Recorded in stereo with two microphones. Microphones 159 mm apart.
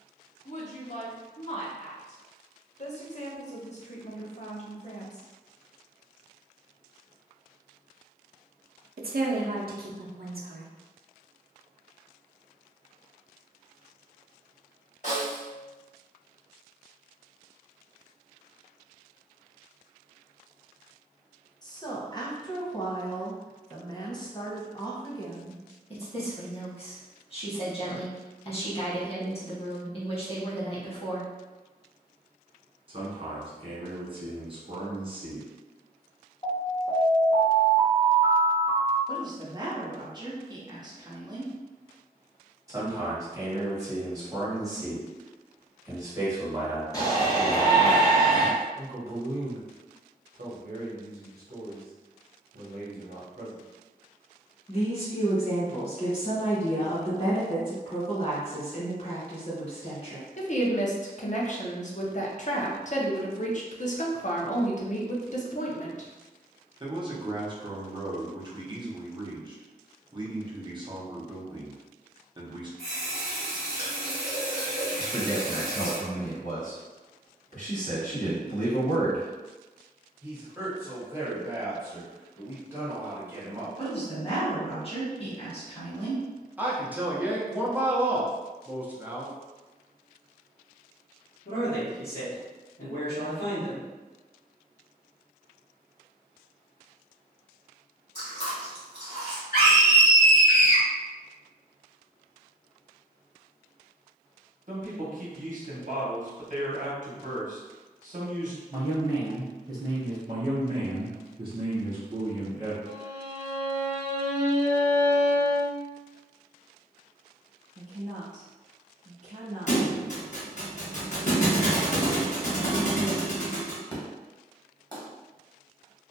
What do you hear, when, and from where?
0.5 s a woman speaking: 45° left (ahead or behind), 0.9 m
2.8 s a woman speaking: 45° left (ahead or behind), 0.7 m
9.0 s a woman speaking: 75° right (ahead or behind), 0.5 m
15.0 s a snare drum: 45° left (ahead or behind), 1.6 m
21.6 s a woman speaking: 25° left (ahead or behind), 0.6 m
25.9 s a woman speaking: 35° left (ahead or behind), 0.9 m
32.9 s a man speaking: 35° right (ahead or behind), 0.9 m
36.4 s an alarm: 40° left (ahead or behind), 0.8 m
39.1 s a woman speaking: 30° right (ahead or behind), 0.8 m
42.7 s a man speaking: 20° right (ahead or behind), 1.3 m
46.9 s a shout: 20° left (ahead or behind), 1.0 m
48.8 s a man speaking: 80° right, 0.8 m
54.7 s a woman speaking: 45° left (ahead or behind), 1.2 m
60.4 s a woman speaking: 50° left (ahead or behind), 0.5 m
66.8 s a man speaking: 30° right (ahead or behind), 0.7 m
72.8 s a running tap: 75° left (ahead or behind), 1.2 m
75.0 s a man speaking: 50° left (ahead or behind), 1.6 m
80.2 s a man speaking: 15° right (ahead or behind), 1.3 m
83.8 s a woman speaking: 35° left (ahead or behind), 1.4 m
86.6 s a man speaking: 10° right (ahead or behind), 0.6 m
91.5 s a man speaking: 70° left (ahead or behind), 0.8 m
98.2 s chewing: 40° left (ahead or behind), 1.1 m
99.5 s a scream: 70° left (ahead or behind), 0.9 m
104.7 s a man speaking: 55° right (ahead or behind), 0.9 m
108.7 s a man speaking: 25° right (ahead or behind), 0.7 m
110.3 s a man speaking: 35° right (ahead or behind), 0.7 m
112.9 s a violin: 40° left (ahead or behind), 1.3 m
117.8 s a woman speaking: 55° right (ahead or behind), 0.9 m
119.7 s a thud: 50° left (ahead or behind), 0.8 m
123.9 s an explosion: 30° left (ahead or behind), 0.9 m